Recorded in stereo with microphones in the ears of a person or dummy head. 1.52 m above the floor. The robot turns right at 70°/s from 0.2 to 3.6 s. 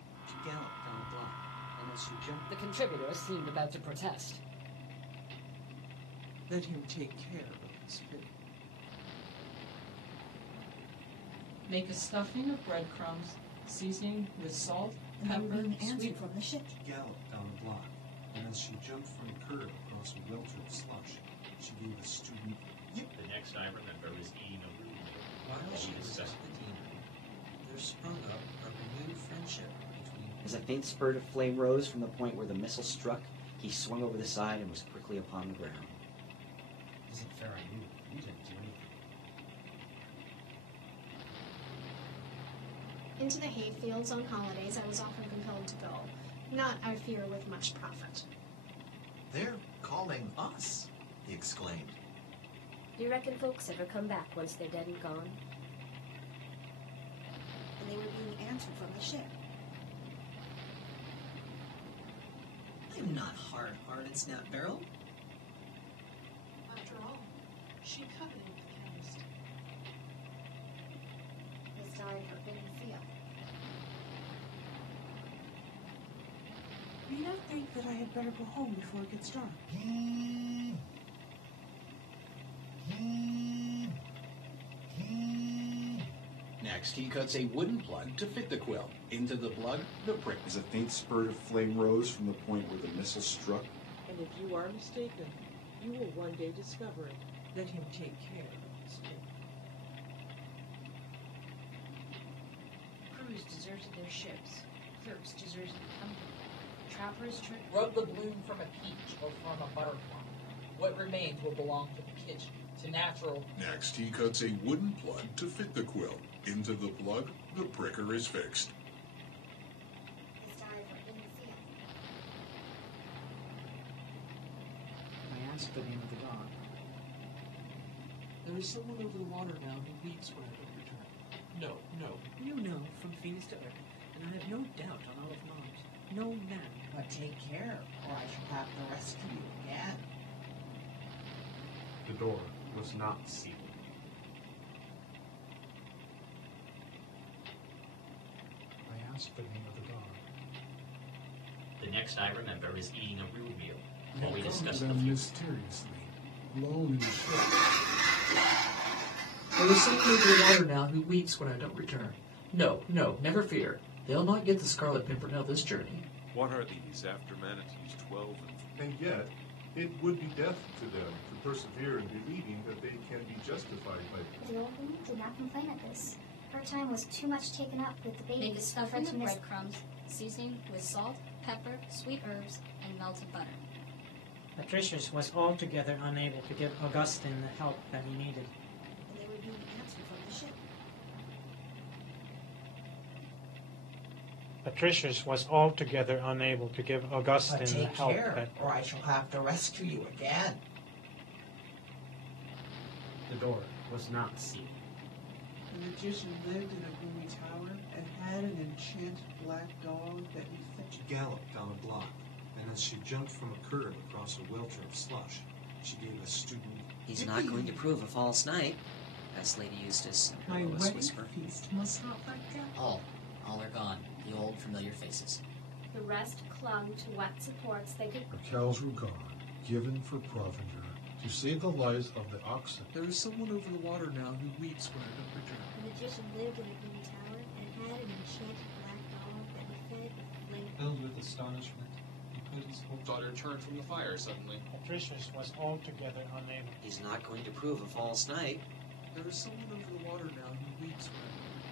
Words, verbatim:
She galloped down the block, and as she jumped... The contributor seemed about to protest. Let him take care of his fate. Make a stuffing of breadcrumbs, seasoning with salt, pepper, and sweet from the ship. She galloped down the block, and as she jumped from a curb across a welter of slush, she gave a student yip. The next I remember was eating a room. While she was at the deanery, there sprung up a renewed friendship between them. As a faint spurt of flame rose from the point where the missile struck, he swung over the side and was quickly upon the ground. It isn't fair on you. You didn't do anything. Into the hayfields on holidays I was often compelled to go, not, I fear, with much profit. They're calling us, he exclaimed. Do you reckon folks ever come back once they're dead and gone? And they were being answered from the ship. I'm not hard-hearted, Snap Barrel. After all, she coveted the chemist. This time forbidden seal. You don't think that I had better go home before it gets dark? Next, he cuts a wooden plug to fit the quill. Into the plug, the prick. As a faint spurt of flame rose from the point where the missile struck. And if you are mistaken, you will one day discover it. Let him take care of his fate. Crews deserted their ships. Clerks deserted the company. Trappers tricked... Rub the bloom from a peach or from a butterfly. What remains will belong to the kitchen, to natural... Next, he cuts a wooden plug to fit the quill. Into the plug, the pricker is fixed. It's time for hidden seal. I asked the name of the dog. There is someone over the water now who weeps when I don't return. No, no. You know, from Phoenix to Earth, and I have no doubt on all of Mars. No man. But take care, or I shall have to rescue you again. The door was not sealed. I asked the name of the dog. The next I remember is eating a real meal while we discussed the future. Mysteriously, alone in the ship. There is someone over the water now who weeps when I don't return. No, no, never fear. They'll not get the Scarlet Pimpernel this journey. What are these after Manatees twelve and... And yet, it would be death to them to persevere in believing that they can be justified by... The old woman did not complain at this. Her time was too much taken up with the baby. Make a stuffing of breadcrumbs, seasoning with salt, pepper, sweet herbs, and melted butter. Patricius was altogether unable to give Augustine the help that he needed. And they were being answered from the ship. Patricius was altogether unable to give Augustine the help care, that... or I shall have to rescue you again. The door was not sealed. The magician lived in a gloomy tower and had an enchanted black dog that he fetched. She galloped down a block, and as she jumped from a curb across a welter of slush, she gave a student... He's not going to prove a false knight, asked Lady Eustace in her lowest whisper. My wedding feast must not let go. All, all are gone. The old familiar faces. The rest clung to what supports they could... Our cows were gone, given for provender, to save the lives of the oxen. There is someone over the water now who weeps when I don't return. The magician lived in a gloomy tower and had an enchanted black dog that he fed with flame. Filled with astonishment, he put his whole daughter turned from the fire suddenly. Patricius was altogether unable. He's not going to prove a false knight. There is someone over the water now who weeps when I don't return.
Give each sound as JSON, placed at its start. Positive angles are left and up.
{"t": 0.3, "sound": "a man speaking", "azimuth_deg": 45, "distance_m": 1.9}
{"t": 2.5, "sound": "a man speaking", "azimuth_deg": 140, "distance_m": 0.6}
{"t": 6.5, "sound": "a woman speaking", "side_deg": -65, "distance_m": 0.8}
{"t": 11.7, "sound": "a woman speaking", "side_deg": -45, "distance_m": 1.7}
{"t": 15.2, "sound": "a woman speaking", "side_deg": 40, "distance_m": 1.9}
{"t": 16.7, "sound": "a man speaking", "side_deg": -70, "distance_m": 2.0}
{"t": 23.2, "sound": "a man speaking", "side_deg": -80, "distance_m": 1.7}
{"t": 25.4, "sound": "a man speaking", "side_deg": -75, "distance_m": 1.8}
{"t": 30.4, "sound": "a man speaking", "side_deg": -5, "distance_m": 0.5}
{"t": 37.1, "sound": "a man speaking", "side_deg": -60, "distance_m": 2.0}
{"t": 43.2, "sound": "a woman speaking", "side_deg": -75, "distance_m": 1.1}
{"t": 49.3, "sound": "a man speaking", "side_deg": 70, "distance_m": 1.2}
{"t": 53.0, "sound": "a woman speaking", "side_deg": 40, "distance_m": 0.7}
{"t": 57.8, "sound": "a woman speaking", "side_deg": 65, "distance_m": 0.6}
{"t": 62.9, "sound": "a man speaking", "side_deg": 75, "distance_m": 1.3}
{"t": 66.7, "sound": "a woman speaking", "side_deg": -70, "distance_m": 1.8}
{"t": 71.8, "sound": "a woman speaking", "side_deg": -70, "distance_m": 1.7}
{"t": 77.1, "sound": "a woman speaking", "side_deg": 55, "distance_m": 0.8}
{"t": 79.7, "sound": "a phone buzzing", "side_deg": -35, "distance_m": 0.7}
{"t": 86.6, "sound": "a man speaking", "side_deg": -10, "distance_m": 1.0}
{"t": 90.5, "sound": "a man speaking", "side_deg": 60, "distance_m": 0.9}
{"t": 94.1, "sound": "a woman speaking", "side_deg": -30, "distance_m": 0.5}
{"t": 97.5, "sound": "a woman speaking", "side_deg": -30, "distance_m": 0.8}
{"t": 103.1, "sound": "a woman speaking", "side_deg": 0, "distance_m": 1.3}
{"t": 107.7, "sound": "a woman speaking", "side_deg": 35, "distance_m": 1.4}
{"t": 113.6, "sound": "a man speaking", "side_deg": 65, "distance_m": 0.8}
{"t": 120.4, "sound": "a woman speaking", "side_deg": -65, "distance_m": 2.0}
{"t": 125.3, "sound": "a man speaking", "side_deg": -45, "distance_m": 0.6}
{"t": 128.4, "sound": "a woman speaking", "side_deg": -35, "distance_m": 0.9}
{"t": 132.4, "sound": "a man speaking", "side_deg": -45, "distance_m": 0.6}
{"t": 136.9, "sound": "a woman speaking", "side_deg": -50, "distance_m": 1.8}
{"t": 142.0, "sound": "a man speaking", "side_deg": -55, "distance_m": 2.0}
{"t": 148.9, "sound": "a man speaking", "side_deg": 45, "distance_m": 1.5}
{"t": 151.8, "sound": "a man speaking", "side_deg": -80, "distance_m": 1.8}
{"t": 154.1, "sound": "a man speaking", "side_deg": 55, "distance_m": 1.4}
{"t": 157.0, "sound": "a sliding door", "side_deg": -70, "distance_m": 0.9}
{"t": 159.6, "sound": "a woman speaking", "side_deg": 15, "distance_m": 1.2}
{"t": 166.3, "sound": "a man speaking", "side_deg": 70, "distance_m": 0.5}
{"t": 168.8, "sound": "a man speaking", "side_deg": 75, "distance_m": 1.2}
{"t": 174.4, "sound": "a woman speaking", "side_deg": -55, "distance_m": 2.0}
{"t": 178.4, "sound": "a woman speaking", "side_deg": 60, "distance_m": 1.0}
{"t": 184.6, "sound": "a man speaking", "side_deg": 65, "distance_m": 0.6}
{"t": 189.1, "sound": "a woman speaking", "side_deg": -65, "distance_m": 2.0}
{"t": 194.7, "sound": "a man speaking", "side_deg": -10, "distance_m": 0.5}
{"t": 197.5, "sound": "a woman speaking", "side_deg": -60, "distance_m": 2.0}
{"t": 203.3, "sound": "a man speaking", "side_deg": -65, "distance_m": 1.8}
{"t": 205.7, "sound": "a woman speaking", "side_deg": 55, "distance_m": 1.1}
{"t": 210.9, "sound": "a man speaking", "side_deg": -50, "distance_m": 1.9}
{"t": 217.1, "sound": "a man speaking", "side_deg": 70, "distance_m": 0.5}
{"t": 220.5, "sound": "a woman speaking", "side_deg": -65, "distance_m": 2.0}
{"t": 222.8, "sound": "a man speaking", "side_deg": 70, "distance_m": 1.2}
{"t": 225.9, "sound": "a woman speaking", "side_deg": -55, "distance_m": 2.0}
{"t": 228.3, "sound": "a man speaking", "side_deg": -55, "distance_m": 2.0}
{"t": 232.9, "sound": "a woman speaking", "side_deg": 65, "distance_m": 0.5}
{"t": 235.8, "sound": "a woman speaking", "side_deg": -70, "distance_m": 1.8}
{"t": 240.8, "sound": "a man speaking", "side_deg": 35, "distance_m": 1.6}
{"t": 243.1, "sound": "a man speaking", "side_deg": -80, "distance_m": 1.0}
{"t": 244.7, "sound": "a man speaking", "side_deg": -25, "distance_m": 0.7}
{"t": 246.8, "sound": "a man speaking", "side_deg": -70, "distance_m": 1.0}
{"t": 249.1, "sound": "a woman speaking", "side_deg": 70, "distance_m": 1.0}